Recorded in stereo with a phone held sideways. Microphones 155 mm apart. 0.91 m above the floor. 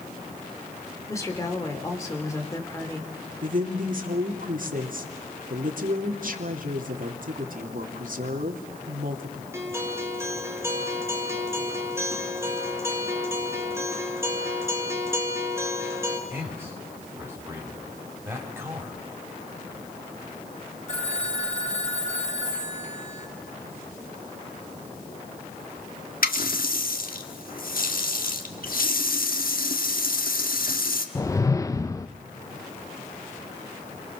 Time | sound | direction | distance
1.1 | a woman speaking | 20° left (ahead or behind) | 3 m
3.4 | a woman speaking | 65° right (ahead or behind) | 2.5 m
9.5 | a guitar | 15° right (ahead or behind) | 2.5 m
16.3 | a man speaking | 15° right (ahead or behind) | 5 m
20.9 | a phone ringing | 45° left (ahead or behind) | 3.5 m
26.2 | a running tap | 65° left (ahead or behind) | 1.5 m
31.1 | a whoosh | 20° left (ahead or behind) | 0.6 m